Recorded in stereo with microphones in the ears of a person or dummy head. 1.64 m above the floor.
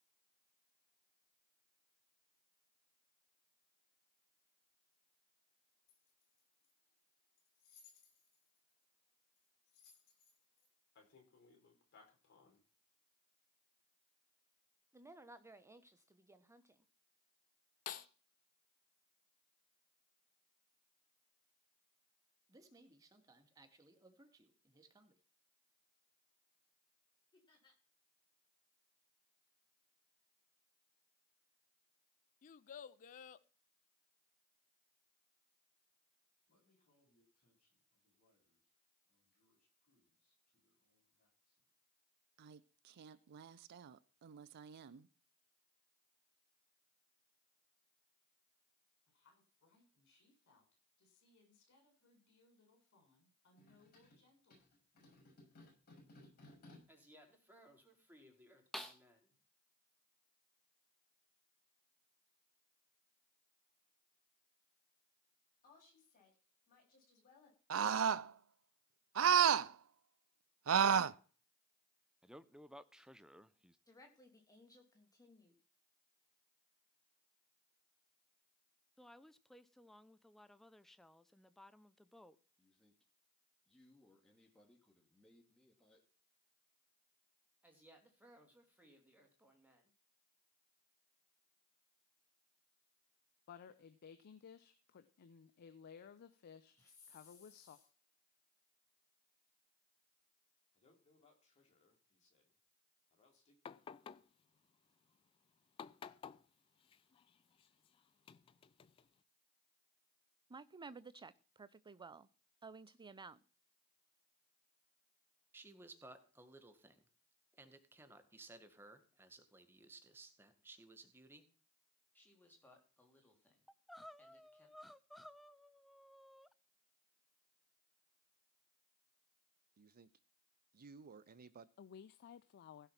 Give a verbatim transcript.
I think when we look back upon... The men are not very anxious to begin hunting. This may be sometimes actually a virtue in his comedy. You go, girl! Let me call the attention of the writers on jurisprudence to their own maxim. I can't last out unless I am. But how frightened she felt to see instead of her dear little fawn, a noble gentleman. As yet the pharaohs were free of the earthborn men. All she said might just as well have... Ah! Ah! Ah! I don't know about treasure. He's... Directly the angel continued. So I was placed along with a lot of other shells in the bottom of the boat. You think you or anybody could have made me if I... As yet the pharaohs were free of the earthborn men. Butter a baking dish, put in a layer of the fish, cover with salt. I don't know about treasure, he said, but I'll stick... Mike remembered the check perfectly well, owing to the amount. She was but a little thing, and it cannot be said of her, as of Lady Eustace, that she was a beauty. She was but a little thing, and it cannot... Do you think you or anybody... A wayside flower.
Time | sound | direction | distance
5.9 | keys jangling | 70° left (ahead or behind) | 7.5 m
10.9 | a man speaking | 70° left (ahead or behind) | 5.5 m
14.9 | a woman speaking | 5° right (ahead or behind) | 1.1 m
17.9 | a snare drum | 45° left (ahead or behind) | 0.8 m
22.5 | a man speaking | 30° right (ahead or behind) | 2 m
27.3 | laughter | 35° left (ahead or behind) | 5.5 m
32.4 | a child speaking | 35° left (ahead or behind) | 1.0 m
36.5 | a man speaking | 60° left (ahead or behind) | 9.5 m
42.4 | a woman speaking | 50° right (ahead or behind) | 0.7 m
49.1 | a woman speaking | 80° left | 7 m
53.6 | cutlery clinking | 60° left (ahead or behind) | 6.5 m
56.9 | a woman speaking | 20° right (ahead or behind) | 4.5 m
58.7 | a snare drum | 10° left (ahead or behind) | 1.2 m
65.6 | a woman speaking | 55° left (ahead or behind) | 8.5 m
67.7 | a scream | 85° right | 0.7 m
72.2 | a man speaking | 5° left (ahead or behind) | 0.6 m
73.9 | a woman speaking | 30° left (ahead or behind) | 3 m
79.0 | a woman speaking | 5° right (ahead or behind) | 0.7 m
82.6 | a man speaking | 5° right (ahead or behind) | 2.5 m
87.6 | a woman speaking | centre (ahead or behind) | 3 m
93.5 | a woman speaking | 60° left (ahead or behind) | 0.8 m
96.8 | a hiss | 25° left (ahead or behind) | 7 m
100.7 | a man speaking | 45° left (ahead or behind) | 4 m
103.7 | knocking | 20° left (ahead or behind) | 0.6 m
110.5 | a woman speaking | 15° right (ahead or behind) | 0.6 m
115.5 | a man speaking | 20° right (ahead or behind) | 1.9 m
122.2 | a man speaking | 20° left (ahead or behind) | 3.5 m
123.7 | crying | 10° left (ahead or behind) | 0.5 m
129.8 | a man speaking | 40° right (ahead or behind) | 0.7 m
131.8 | a woman speaking | 50° left (ahead or behind) | 0.5 m